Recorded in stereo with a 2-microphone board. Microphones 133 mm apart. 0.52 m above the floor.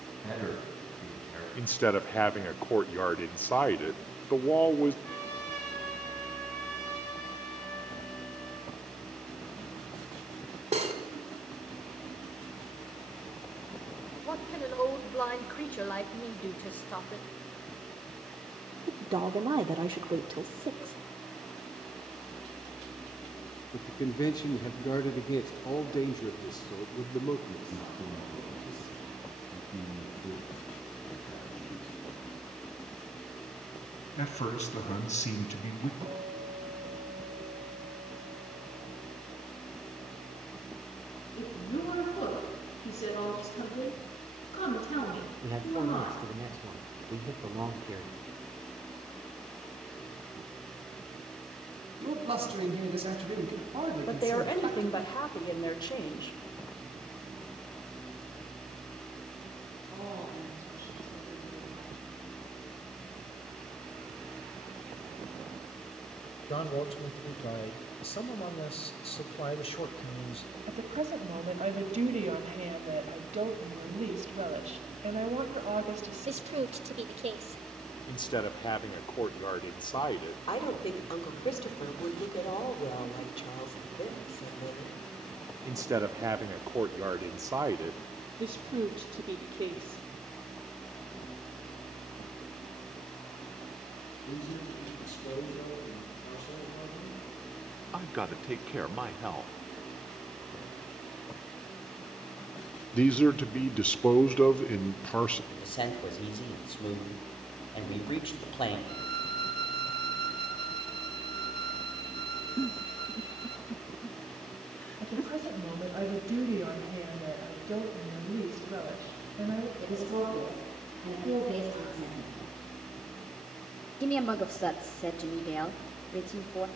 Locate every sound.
0.2 s a man speaking: 10° left (ahead or behind), 5 m
1.6 s a man speaking: 15° left (ahead or behind), 0.7 m
5.0 s a trumpet: 20° left (ahead or behind), 6 m
10.7 s cutlery clinking: 65° right (ahead or behind), 2.5 m
14.2 s a woman speaking: 15° left (ahead or behind), 1.8 m
18.9 s a woman speaking: 40° right (ahead or behind), 1.1 m
23.7 s a man speaking: 35° left (ahead or behind), 1.2 m
27.5 s a man speaking: 10° left (ahead or behind), 6.5 m
34.2 s a man speaking: 70° left (ahead or behind), 3 m
36.0 s a guitar: 50° right (ahead or behind), 5.5 m
41.4 s a woman speaking: 60° left (ahead or behind), 7 m
45.4 s a man speaking: 25° right (ahead or behind), 1.8 m
52.0 s a man speaking: 50° right (ahead or behind), 5.5 m
54.1 s a woman speaking: 35° left (ahead or behind), 2 m
59.9 s a woman speaking: 25° right (ahead or behind), 8.5 m
66.5 s a man speaking: 50° left (ahead or behind), 2.5 m
70.7 s a woman speaking: 70° right (ahead or behind), 2.5 m
76.2 s a woman speaking: 55° right (ahead or behind), 1.6 m
78.1 s a man speaking: 40° left (ahead or behind), 0.9 m
80.5 s a woman speaking: 50° left (ahead or behind), 2.5 m
85.7 s a man speaking: 25° right (ahead or behind), 0.7 m
88.4 s a woman speaking: 45° right (ahead or behind), 1.3 m
94.2 s a man speaking: 75° left (ahead or behind), 9 m
97.9 s a man speaking: 5° right (ahead or behind), 1.0 m
102.9 s a man speaking: 10° left (ahead or behind), 0.9 m
105.5 s a man speaking: 45° left (ahead or behind), 2 m
108.9 s a violin: 40° left (ahead or behind), 2 m
112.6 s a giggle: 15° left (ahead or behind), 0.9 m
115.0 s a woman speaking: 25° right (ahead or behind), 3 m
119.8 s a woman speaking: 70° right (ahead or behind), 7 m
124.0 s a woman speaking: 15° left (ahead or behind), 1.5 m